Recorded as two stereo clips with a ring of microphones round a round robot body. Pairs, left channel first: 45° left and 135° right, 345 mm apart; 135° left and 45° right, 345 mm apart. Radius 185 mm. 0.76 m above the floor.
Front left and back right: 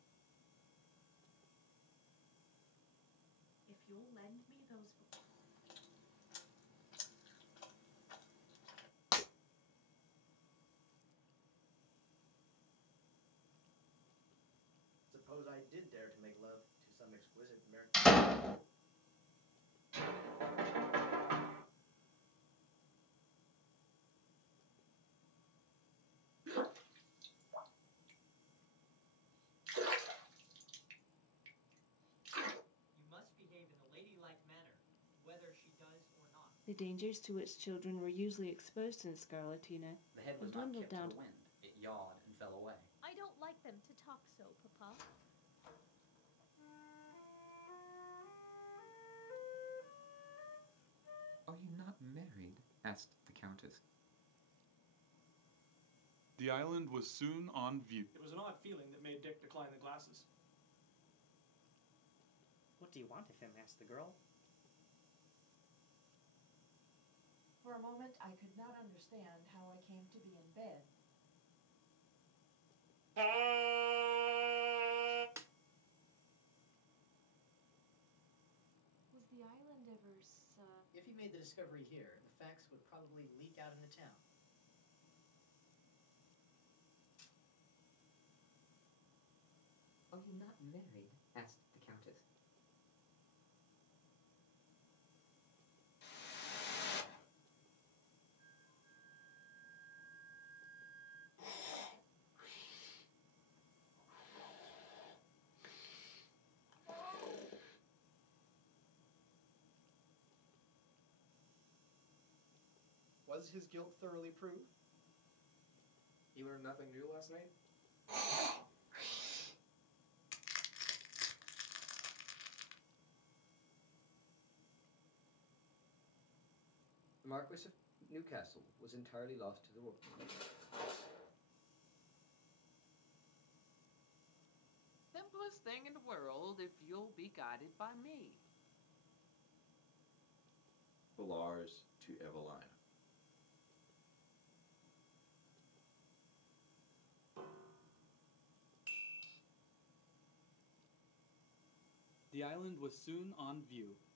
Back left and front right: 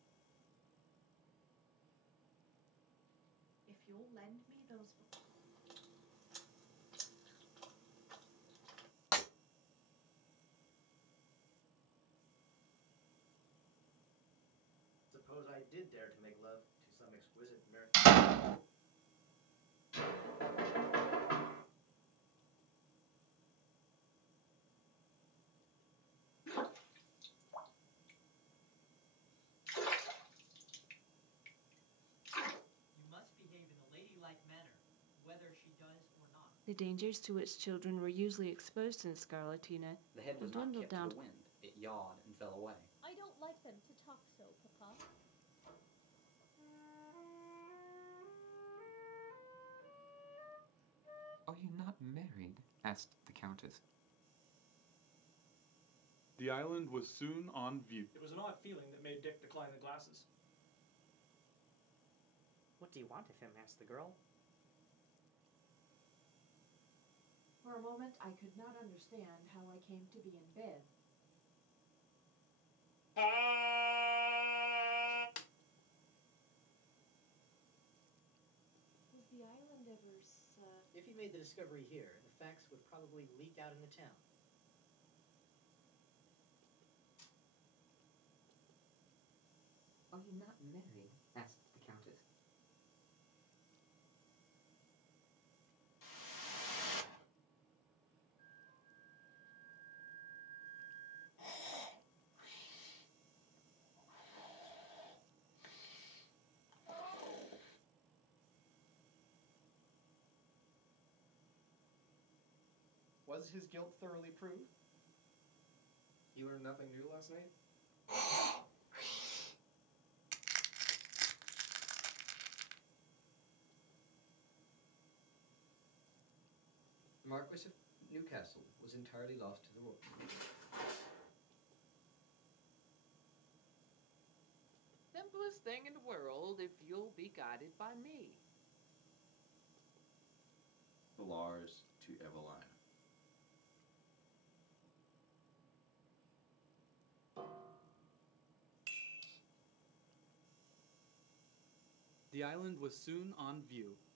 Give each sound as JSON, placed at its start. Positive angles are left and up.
{"t": 3.7, "sound": "a woman speaking", "azimuth_deg": 20, "distance_m": 2.5}
{"t": 5.1, "sound": "chewing", "azimuth_deg": 45, "distance_m": 1.4}
{"t": 9.1, "sound": "breaking glass", "azimuth_deg": 85, "distance_m": 1.4}
{"t": 15.1, "sound": "a man speaking", "azimuth_deg": -175, "distance_m": 2.5}
{"t": 17.9, "sound": "a door slam", "azimuth_deg": -45, "distance_m": 0.7}
{"t": 19.9, "sound": "knocking", "azimuth_deg": -170, "distance_m": 1.7}
{"t": 26.5, "sound": "a splash", "azimuth_deg": 175, "distance_m": 1.8}
{"t": 32.9, "sound": "a woman speaking", "azimuth_deg": 180, "distance_m": 3.0}
{"t": 36.7, "sound": "a woman speaking", "azimuth_deg": -20, "distance_m": 0.5}
{"t": 40.1, "sound": "a man speaking", "azimuth_deg": -135, "distance_m": 2.5}
{"t": 43.0, "sound": "a woman speaking", "azimuth_deg": 65, "distance_m": 0.5}
{"t": 44.7, "sound": "a cupboard door", "azimuth_deg": 65, "distance_m": 0.8}
{"t": 46.6, "sound": "a flute", "azimuth_deg": 65, "distance_m": 1.4}
{"t": 51.5, "sound": "a man speaking", "azimuth_deg": -80, "distance_m": 0.7}
{"t": 56.4, "sound": "a man speaking", "azimuth_deg": -140, "distance_m": 0.6}
{"t": 58.1, "sound": "a man speaking", "azimuth_deg": -165, "distance_m": 1.6}
{"t": 62.8, "sound": "a man speaking", "azimuth_deg": 30, "distance_m": 0.8}
{"t": 67.6, "sound": "a woman speaking", "azimuth_deg": -130, "distance_m": 1.6}
{"t": 73.2, "sound": "singing", "azimuth_deg": 175, "distance_m": 0.6}
{"t": 75.4, "sound": "a snare drum", "azimuth_deg": 145, "distance_m": 0.6}
{"t": 79.1, "sound": "a woman speaking", "azimuth_deg": -160, "distance_m": 0.9}
{"t": 80.9, "sound": "a man speaking", "azimuth_deg": 65, "distance_m": 2.0}
{"t": 87.2, "sound": "a camera shutter", "azimuth_deg": 95, "distance_m": 1.8}
{"t": 90.1, "sound": "a man speaking", "azimuth_deg": 60, "distance_m": 1.5}
{"t": 96.0, "sound": "a whoosh", "azimuth_deg": 105, "distance_m": 1.1}
{"t": 98.4, "sound": "a flute", "azimuth_deg": 5, "distance_m": 1.1}
{"t": 101.4, "sound": "breathing", "azimuth_deg": 100, "distance_m": 1.0}
{"t": 106.9, "sound": "a cat meowing", "azimuth_deg": 135, "distance_m": 0.8}
{"t": 113.3, "sound": "a man speaking", "azimuth_deg": -125, "distance_m": 1.3}
{"t": 116.3, "sound": "a man speaking", "azimuth_deg": 90, "distance_m": 1.9}
{"t": 118.1, "sound": "breathing", "azimuth_deg": -155, "distance_m": 3.0}
{"t": 120.3, "sound": "crushing", "azimuth_deg": -15, "distance_m": 0.7}
{"t": 127.2, "sound": "a man speaking", "azimuth_deg": 125, "distance_m": 1.5}
{"t": 130.0, "sound": "a splash", "azimuth_deg": 120, "distance_m": 1.6}
{"t": 135.1, "sound": "a woman speaking", "azimuth_deg": 15, "distance_m": 0.6}
{"t": 141.2, "sound": "a man speaking", "azimuth_deg": 90, "distance_m": 1.5}
{"t": 147.4, "sound": "a piano", "azimuth_deg": -115, "distance_m": 0.9}
{"t": 148.9, "sound": "a chime", "azimuth_deg": -55, "distance_m": 0.6}
{"t": 152.3, "sound": "a man speaking", "azimuth_deg": -10, "distance_m": 0.5}